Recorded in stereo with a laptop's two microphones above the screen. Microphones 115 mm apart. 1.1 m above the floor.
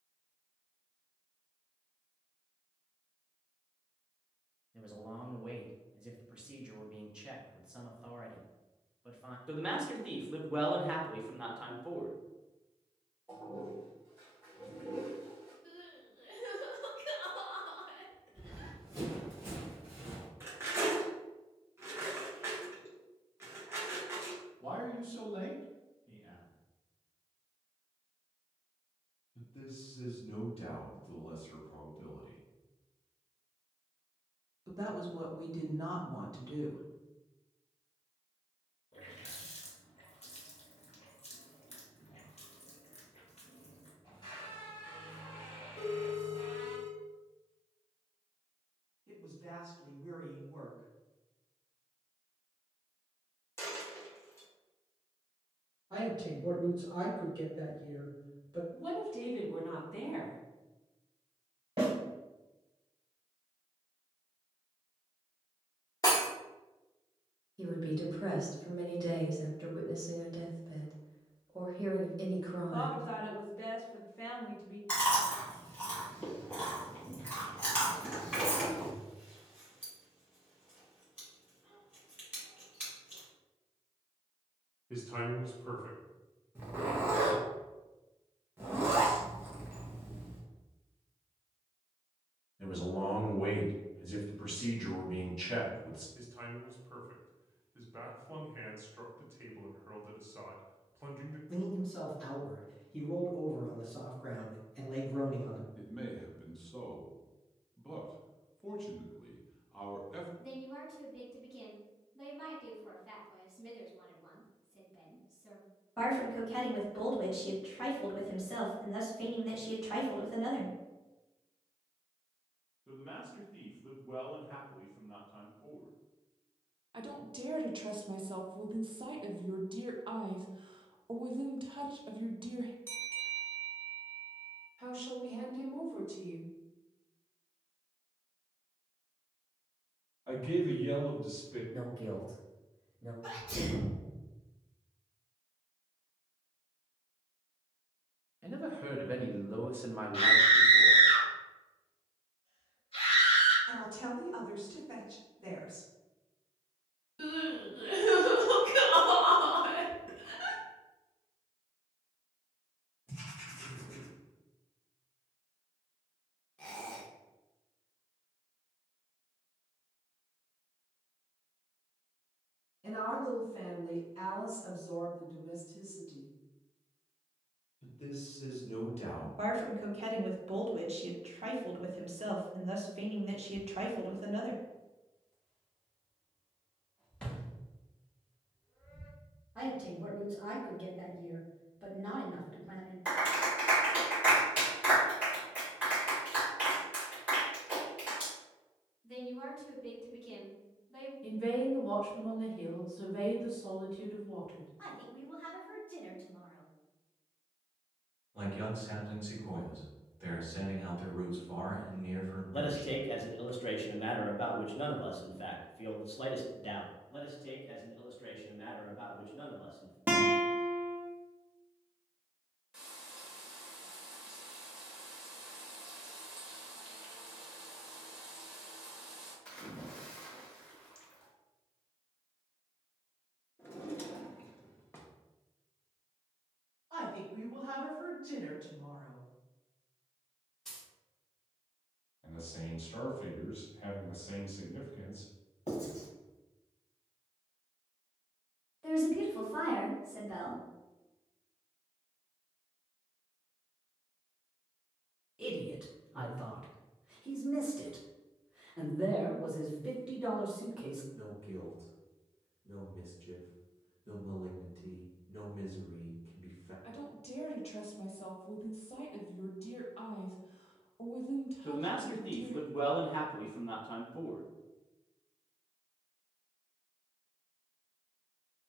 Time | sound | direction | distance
4.7 | a man speaking | 10° right (ahead or behind) | 0.6 m
9.5 | a man speaking | 5° right (ahead or behind) | 0.8 m
13.3 | a toilet flushing | 15° right (ahead or behind) | 1.5 m
15.6 | crying | 35° right (ahead or behind) | 1.5 m
18.3 | running footsteps | 45° right (ahead or behind) | 1.5 m
20.4 | cutlery clinking | 20° right (ahead or behind) | 0.5 m
24.6 | a man speaking | 40° right (ahead or behind) | 1.2 m
29.4 | a man speaking | 55° left (ahead or behind) | 0.6 m
34.7 | a woman speaking | 35° right (ahead or behind) | 0.6 m
38.9 | a running tap | 70° left (ahead or behind) | 0.8 m
44.0 | a squeak | 40° left (ahead or behind) | 1.3 m
45.8 | a phone ringing | 85° left | 0.6 m
49.1 | a man speaking | 25° right (ahead or behind) | 1.6 m
53.6 | a dropped coin | 25° left (ahead or behind) | 0.7 m
55.9 | a woman speaking | 40° right (ahead or behind) | 1.4 m
58.7 | a woman speaking | 10° right (ahead or behind) | 1.7 m
61.8 | a snare drum | 50° right (ahead or behind) | 1.7 m
66.0 | breaking glass | 30° left (ahead or behind) | 0.8 m
67.6 | a woman speaking | 35° right (ahead or behind) | 0.8 m
72.7 | a woman speaking | 20° left (ahead or behind) | 0.7 m
74.9 | chewing | 10° left (ahead or behind) | 1.4 m
78.0 | a zipper | 10° right (ahead or behind) | 1.9 m
84.9 | a man speaking | 5° right (ahead or behind) | 0.6 m
86.5 | a zipper | 20° right (ahead or behind) | 0.6 m
92.6 | a man speaking | centre (ahead or behind) | 1.4 m
96.2 | a man speaking | 20° right (ahead or behind) | 0.9 m
101.5 | a man speaking | 5° left (ahead or behind) | 1.4 m
105.8 | a man speaking | centre (ahead or behind) | 0.6 m
110.4 | a woman speaking | 5° right (ahead or behind) | 1.8 m
116.0 | a woman speaking | centre (ahead or behind) | 1.4 m
122.9 | a man speaking | 5° left (ahead or behind) | 0.6 m
126.9 | a woman speaking | 45° right (ahead or behind) | 0.6 m
132.9 | a bell | 20° left (ahead or behind) | 0.8 m
134.8 | a woman speaking | 25° right (ahead or behind) | 1.4 m
140.3 | a man speaking | 35° right (ahead or behind) | 1.5 m
141.7 | a man speaking | 35° right (ahead or behind) | 1.1 m
143.2 | a sneeze | 15° right (ahead or behind) | 1.7 m
148.4 | a woman speaking | 20° right (ahead or behind) | 0.6 m
150.1 | a scream | 55° left (ahead or behind) | 1.1 m
153.7 | a woman speaking | 45° right (ahead or behind) | 1.4 m
157.2 | crying | 55° right (ahead or behind) | 1.4 m
163.1 | writing | 20° right (ahead or behind) | 1.4 m
166.6 | a squeak | 10° left (ahead or behind) | 0.7 m
172.8 | a woman speaking | 65° right (ahead or behind) | 1.8 m
177.8 | a man speaking | 70° left (ahead or behind) | 0.9 m
179.4 | a woman speaking | 70° right (ahead or behind) | 0.6 m
183.5 | a thud | 10° left (ahead or behind) | 0.7 m
189.6 | a woman speaking | 10° right (ahead or behind) | 1.2 m
193.1 | a clap | 10° right (ahead or behind) | 1.5 m
199.0 | a woman speaking | 5° right (ahead or behind) | 1.6 m
201.2 | a woman speaking | 5° right (ahead or behind) | 1.5 m
204.8 | a woman speaking | 15° left (ahead or behind) | 0.7 m
208.3 | a man speaking | 20° right (ahead or behind) | 1.6 m
212.5 | a man speaking | 65° left (ahead or behind) | 0.6 m
217.1 | a man speaking | 5° left (ahead or behind) | 1.4 m
220.1 | a guitar | 15° right (ahead or behind) | 0.6 m
222.7 | frying | 5° right (ahead or behind) | 0.8 m
229.4 | a splash | 10° left (ahead or behind) | 0.8 m
233.6 | a drawer | 20° left (ahead or behind) | 0.6 m
236.9 | a woman speaking | 45° right (ahead or behind) | 1.6 m
240.7 | a dropped coin | 5° left (ahead or behind) | 0.8 m
242.2 | a man speaking | 60° left (ahead or behind) | 1.0 m
245.7 | writing | 85° left | 1.1 m
248.8 | a woman speaking | centre (ahead or behind) | 1.2 m
255.4 | a man speaking | 10° right (ahead or behind) | 0.9 m
261.1 | a man speaking | 60° right (ahead or behind) | 1.6 m
266.8 | a woman speaking | 65° left (ahead or behind) | 0.9 m
271.6 | a man speaking | 45° left (ahead or behind) | 1.0 m